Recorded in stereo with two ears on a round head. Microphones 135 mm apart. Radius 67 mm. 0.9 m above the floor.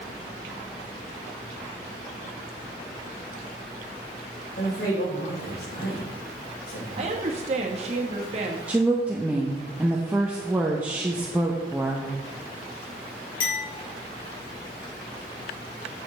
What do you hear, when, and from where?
4.6 s a man speaking: 65° left (ahead or behind), 4 m
7.0 s a woman speaking: 45° right (ahead or behind), 1.6 m
8.7 s a woman speaking: 10° right (ahead or behind), 0.8 m
13.4 s a clink: 70° left (ahead or behind), 3 m